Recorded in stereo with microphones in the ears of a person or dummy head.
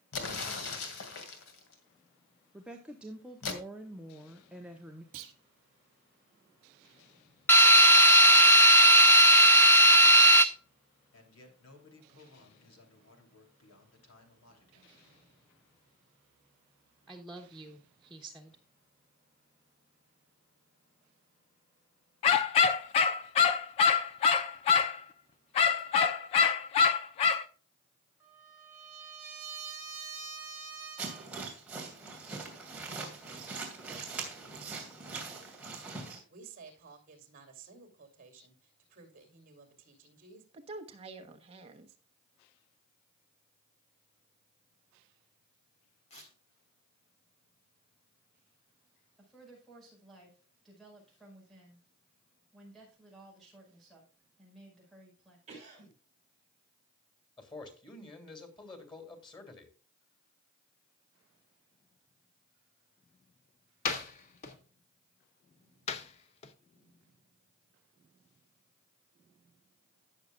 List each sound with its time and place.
0.1 s an explosion: 70° left (ahead or behind), 2 m
2.5 s a woman speaking: 5° right (ahead or behind), 0.9 m
5.1 s a clunk: 30° right (ahead or behind), 1.1 m
7.5 s a drill: 15° left (ahead or behind), 0.8 m
11.1 s a man speaking: 75° left (ahead or behind), 3 m
17.1 s a woman speaking: centre (ahead or behind), 1.0 m
22.2 s a dog barking: 35° left (ahead or behind), 0.7 m
28.2 s a trumpet: 10° right (ahead or behind), 4 m
31.0 s a rattle: 5° right (ahead or behind), 2.5 m
36.3 s a woman speaking: 45° right (ahead or behind), 3 m
40.5 s a woman speaking: 30° right (ahead or behind), 1.3 m
46.1 s tearing paper: 35° left (ahead or behind), 2 m
49.2 s a woman speaking: 5° left (ahead or behind), 5 m
55.5 s a cough: 40° right (ahead or behind), 5.5 m
57.4 s a man speaking: 30° left (ahead or behind), 2.5 m
63.9 s a door slam: 45° left (ahead or behind), 1.6 m
65.9 s a door slam: 35° left (ahead or behind), 0.9 m